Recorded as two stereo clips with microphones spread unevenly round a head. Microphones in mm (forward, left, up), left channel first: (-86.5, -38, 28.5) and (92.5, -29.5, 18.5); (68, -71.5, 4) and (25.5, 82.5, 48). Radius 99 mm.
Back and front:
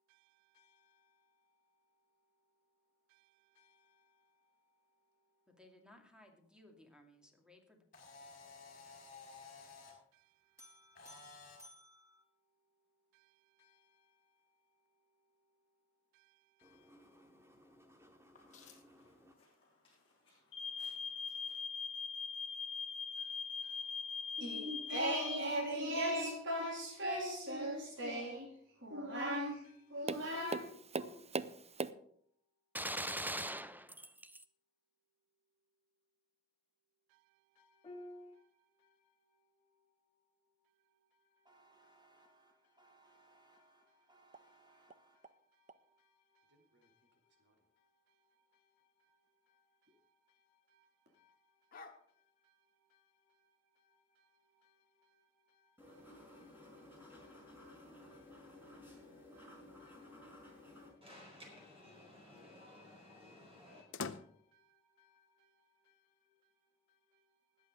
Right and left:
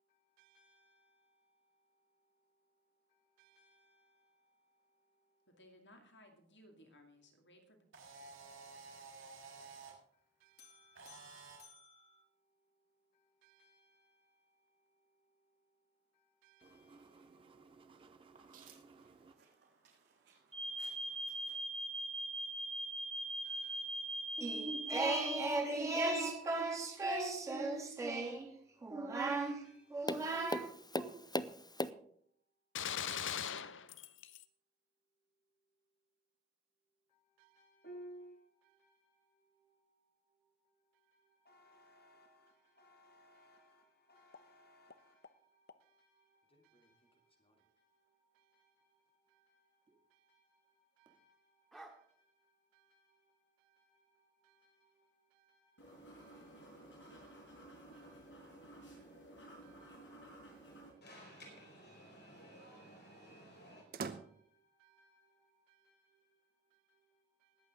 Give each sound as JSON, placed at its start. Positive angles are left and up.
{"t": 5.5, "sound": "a woman speaking", "azimuth_deg": -85, "distance_m": 2.5}
{"t": 7.9, "sound": "a camera shutter", "azimuth_deg": 130, "distance_m": 4.0}
{"t": 10.6, "sound": "a buzzer", "azimuth_deg": -70, "distance_m": 2.5}
{"t": 16.6, "sound": "writing", "azimuth_deg": 80, "distance_m": 1.0}
{"t": 18.4, "sound": "footsteps", "azimuth_deg": 135, "distance_m": 2.0}
{"t": 20.5, "sound": "an alarm", "azimuth_deg": -165, "distance_m": 1.6}
{"t": 24.4, "sound": "singing", "azimuth_deg": 30, "distance_m": 3.0}
{"t": 30.1, "sound": "tapping", "azimuth_deg": -35, "distance_m": 0.6}
{"t": 32.8, "sound": "a gunshot", "azimuth_deg": -80, "distance_m": 0.6}
{"t": 37.8, "sound": "a piano", "azimuth_deg": -110, "distance_m": 2.0}
{"t": 41.5, "sound": "a buzzer", "azimuth_deg": -65, "distance_m": 2.0}
{"t": 44.3, "sound": "a pop", "azimuth_deg": -45, "distance_m": 0.6}
{"t": 46.4, "sound": "a man speaking", "azimuth_deg": -20, "distance_m": 3.0}
{"t": 49.9, "sound": "a pop", "azimuth_deg": 45, "distance_m": 2.5}
{"t": 51.7, "sound": "a dog barking", "azimuth_deg": 180, "distance_m": 1.0}
{"t": 55.8, "sound": "writing", "azimuth_deg": -75, "distance_m": 5.0}
{"t": 61.0, "sound": "an alarm", "azimuth_deg": -55, "distance_m": 4.5}
{"t": 63.9, "sound": "a door slam", "azimuth_deg": 150, "distance_m": 0.7}